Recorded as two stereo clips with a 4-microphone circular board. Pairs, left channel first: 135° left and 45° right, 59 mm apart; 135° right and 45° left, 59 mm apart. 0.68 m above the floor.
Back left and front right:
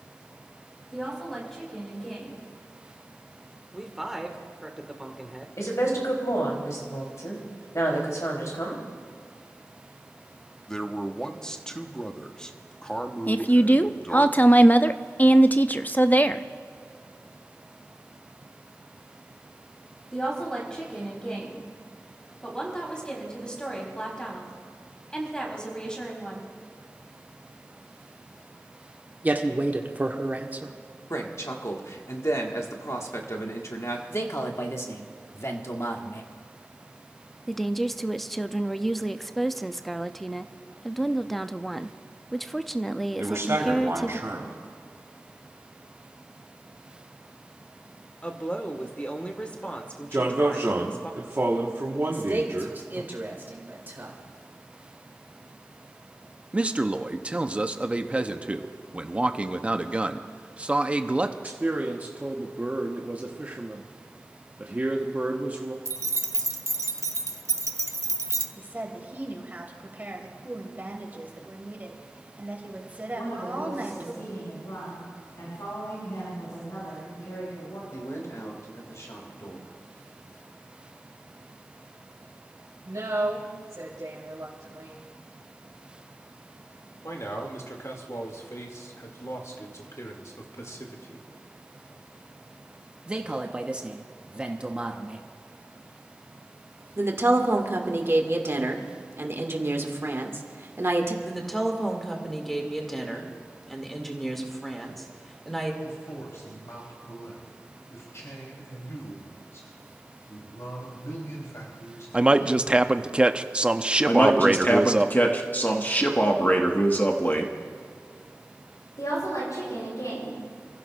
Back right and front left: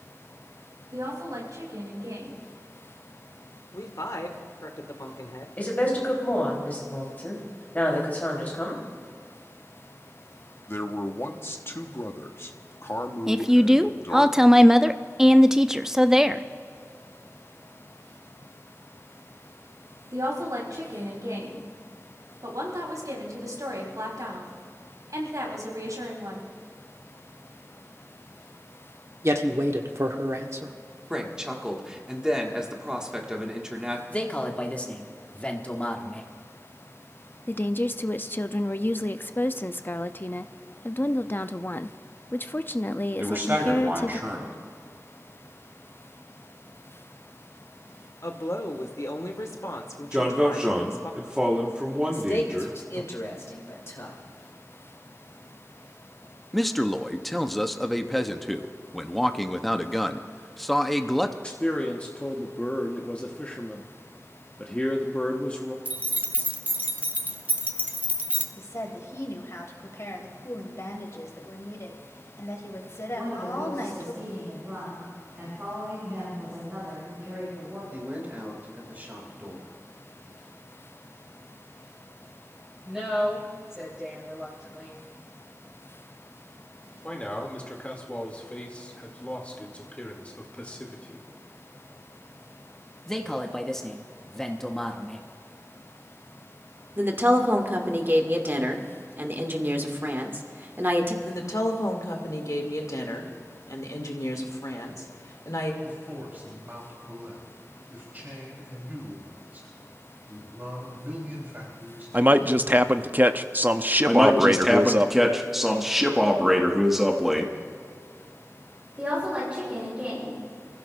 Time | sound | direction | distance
0.9 | a woman speaking | 50° left | 5.5 m
3.7 | a man speaking | 130° right | 1.8 m
5.6 | a woman speaking | 160° left | 3.5 m
10.7 | a man speaking | 150° right | 1.1 m
13.3 | a woman speaking | 115° left | 0.6 m
20.1 | a woman speaking | 60° left | 3.5 m
22.4 | a woman speaking | 60° left | 4 m
29.2 | a man speaking | 15° left | 1.3 m
31.1 | a woman speaking | 120° left | 1.7 m
34.1 | a man speaking | 160° left | 1.5 m
37.5 | a woman speaking | 140° right | 0.6 m
43.2 | a man speaking | 10° right | 4 m
48.2 | a woman speaking | 160° right | 1.7 m
50.1 | a man speaking | 25° right | 1.4 m
52.1 | a man speaking | 95° right | 2.5 m
56.5 | a man speaking | 50° right | 0.8 m
61.4 | a man speaking | 80° right | 1.1 m
65.8 | keys jangling | 20° right | 0.9 m
68.6 | a woman speaking | 105° right | 2.5 m
73.1 | a woman speaking | 110° left | 6.5 m
77.9 | a man speaking | 105° left | 4.5 m
82.8 | a woman speaking | 35° right | 3.5 m
87.0 | a man speaking | 160° left | 2.5 m
93.1 | a man speaking | 65° right | 1.0 m
97.0 | a woman speaking | 5° right | 1.9 m
101.2 | a woman speaking | 140° right | 2.5 m
105.8 | a man speaking | 100° left | 3.5 m
112.1 | a man speaking | 15° left | 0.6 m
114.1 | a man speaking | 125° left | 1.3 m
119.0 | a woman speaking | 115° left | 7.5 m